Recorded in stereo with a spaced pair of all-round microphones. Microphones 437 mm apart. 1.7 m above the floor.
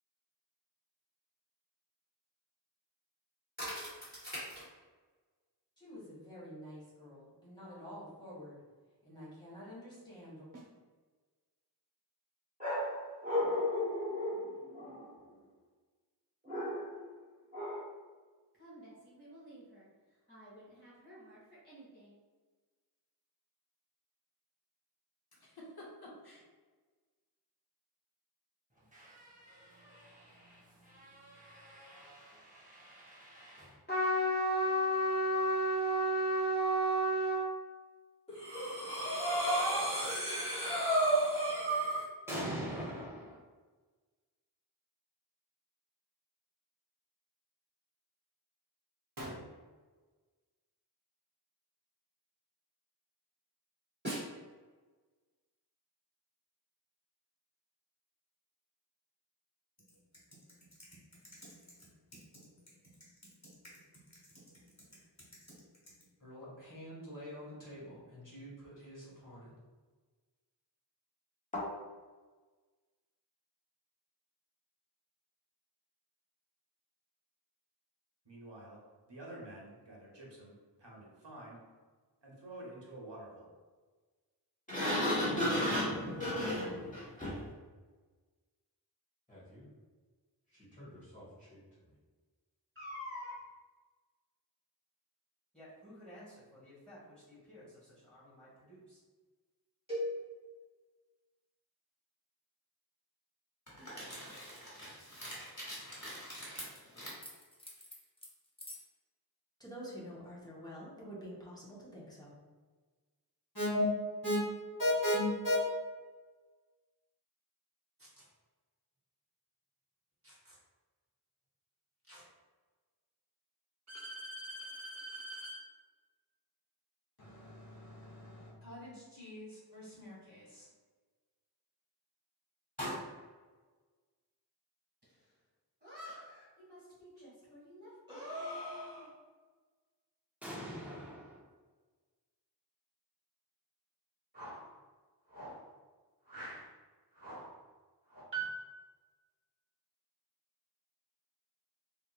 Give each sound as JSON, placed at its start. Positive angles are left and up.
{"t": 3.6, "sound": "a crack", "side_deg": 20, "distance_m": 1.8}
{"t": 5.8, "sound": "a woman speaking", "side_deg": 10, "distance_m": 1.7}
{"t": 10.5, "sound": "a snare drum", "side_deg": -50, "distance_m": 0.6}
{"t": 12.6, "sound": "a dog barking", "side_deg": -20, "distance_m": 1.1}
{"t": 18.5, "sound": "a woman speaking", "side_deg": 25, "distance_m": 1.5}
{"t": 25.3, "sound": "a giggle", "side_deg": 65, "distance_m": 0.7}
{"t": 28.7, "sound": "a squeak", "side_deg": -20, "distance_m": 0.7}
{"t": 33.9, "sound": "a trumpet", "side_deg": 25, "distance_m": 0.8}
{"t": 38.3, "sound": "breathing", "side_deg": 15, "distance_m": 1.0}
{"t": 42.3, "sound": "an explosion", "side_deg": -5, "distance_m": 0.6}
{"t": 49.2, "sound": "a gunshot", "side_deg": -55, "distance_m": 0.7}
{"t": 54.0, "sound": "a snare drum", "side_deg": -25, "distance_m": 1.4}
{"t": 59.8, "sound": "typing on a keyboard", "side_deg": 40, "distance_m": 1.0}
{"t": 66.2, "sound": "a man speaking", "side_deg": 50, "distance_m": 1.2}
{"t": 71.5, "sound": "a thud", "side_deg": 20, "distance_m": 1.0}
{"t": 78.2, "sound": "a man speaking", "side_deg": -80, "distance_m": 0.8}
{"t": 84.7, "sound": "a sliding door", "side_deg": 20, "distance_m": 1.2}
{"t": 89.3, "sound": "a man speaking", "side_deg": 15, "distance_m": 1.5}
{"t": 92.8, "sound": "a cat meowing", "side_deg": -30, "distance_m": 1.4}
{"t": 95.5, "sound": "a man speaking", "side_deg": 0, "distance_m": 2.0}
{"t": 99.9, "sound": "a cowbell", "side_deg": -15, "distance_m": 1.7}
{"t": 103.7, "sound": "crumpling", "side_deg": 40, "distance_m": 1.3}
{"t": 107.2, "sound": "keys jangling", "side_deg": 15, "distance_m": 0.6}
{"t": 109.6, "sound": "a woman speaking", "side_deg": 10, "distance_m": 0.7}
{"t": 113.5, "sound": "an alarm", "side_deg": 65, "distance_m": 1.5}
{"t": 118.0, "sound": "tearing paper", "side_deg": -30, "distance_m": 0.9}
{"t": 123.9, "sound": "a violin", "side_deg": -40, "distance_m": 0.7}
{"t": 127.2, "sound": "a microwave", "side_deg": 60, "distance_m": 0.8}
{"t": 128.6, "sound": "a woman speaking", "side_deg": 55, "distance_m": 1.6}
{"t": 132.8, "sound": "a pop", "side_deg": 20, "distance_m": 1.8}
{"t": 135.0, "sound": "laughter", "side_deg": -25, "distance_m": 1.5}
{"t": 136.6, "sound": "a woman speaking", "side_deg": 10, "distance_m": 1.7}
{"t": 138.1, "sound": "a gasp", "side_deg": -10, "distance_m": 1.1}
{"t": 140.4, "sound": "an explosion", "side_deg": -5, "distance_m": 0.6}
{"t": 144.3, "sound": "a whoosh", "side_deg": -20, "distance_m": 1.5}
{"t": 148.3, "sound": "a piano", "side_deg": -85, "distance_m": 0.8}